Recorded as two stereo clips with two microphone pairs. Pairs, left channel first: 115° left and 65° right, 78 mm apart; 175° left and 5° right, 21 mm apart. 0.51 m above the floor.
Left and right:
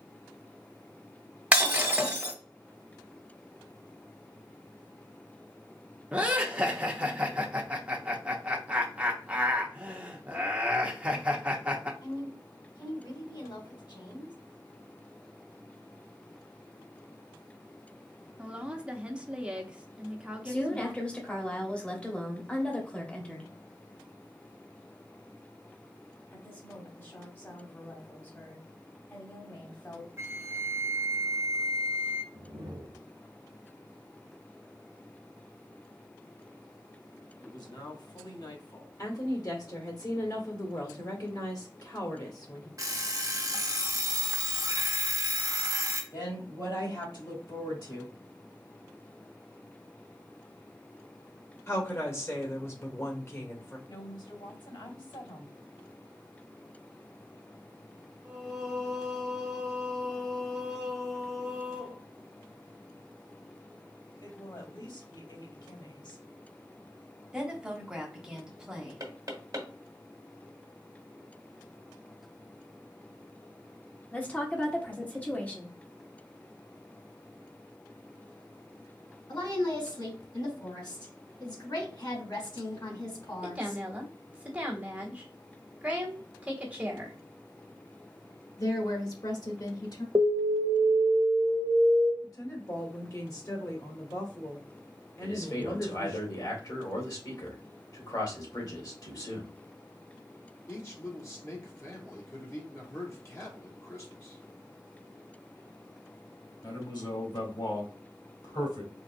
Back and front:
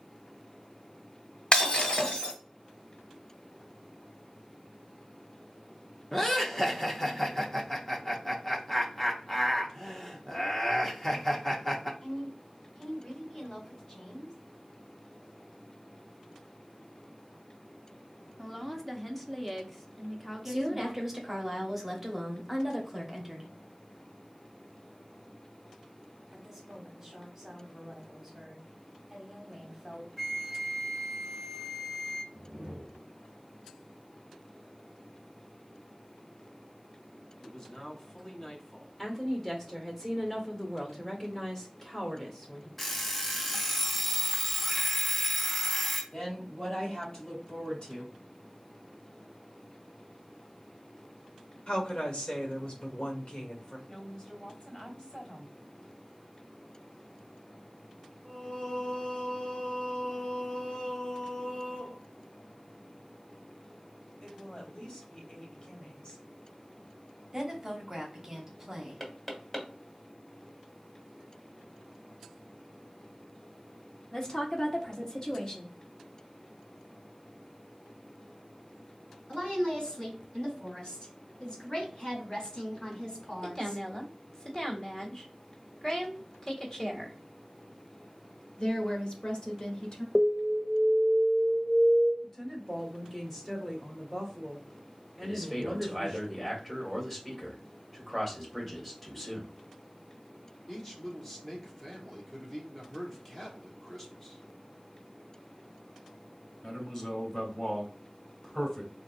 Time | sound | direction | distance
1.5 | breaking glass | 140° right | 1.7 m
6.1 | laughter | 130° right | 0.8 m
12.0 | a woman speaking | 130° left | 2.5 m
18.4 | a woman speaking | 115° right | 0.8 m
20.4 | a woman speaking | 55° left | 1.1 m
26.3 | a woman speaking | 60° left | 1.1 m
30.2 | a flute | 100° right | 0.5 m
32.3 | a whoosh | 50° right | 0.6 m
37.4 | a man speaking | 125° left | 2 m
39.0 | a woman speaking | 110° left | 1.9 m
42.8 | an alarm clock | 100° right | 0.7 m
46.1 | a woman speaking | 130° left | 2 m
51.7 | a woman speaking | 165° left | 1.7 m
53.9 | a woman speaking | 130° left | 3 m
58.2 | singing | 150° right | 1.2 m
64.2 | a woman speaking | 130° left | 2.5 m
67.3 | a woman speaking | 10° right | 1.2 m
69.0 | knocking | 100° right | 1.3 m
74.1 | a woman speaking | 170° left | 1.0 m
79.3 | a woman speaking | 135° left | 3 m
83.4 | a woman speaking | 130° right | 1.7 m
88.6 | a woman speaking | 140° left | 1.4 m
90.2 | an alarm | 90° right | 1.2 m
92.2 | a woman speaking | 110° left | 1.8 m
95.2 | a man speaking | 100° left | 2 m
100.7 | a man speaking | 125° left | 1.6 m
106.6 | a man speaking | 125° left | 2.5 m